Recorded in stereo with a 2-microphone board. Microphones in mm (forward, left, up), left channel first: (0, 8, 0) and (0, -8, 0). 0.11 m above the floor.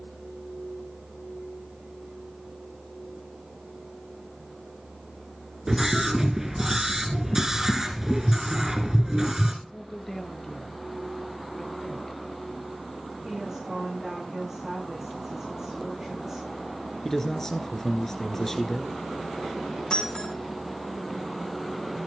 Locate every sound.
5.7 s a scream: 30° right (ahead or behind), 1.5 m
9.6 s a woman speaking: 20° left (ahead or behind), 2.0 m
13.2 s a woman speaking: 25° right (ahead or behind), 8 m
17.1 s a man speaking: 20° left (ahead or behind), 1.6 m
19.9 s breaking glass: 55° left (ahead or behind), 3.5 m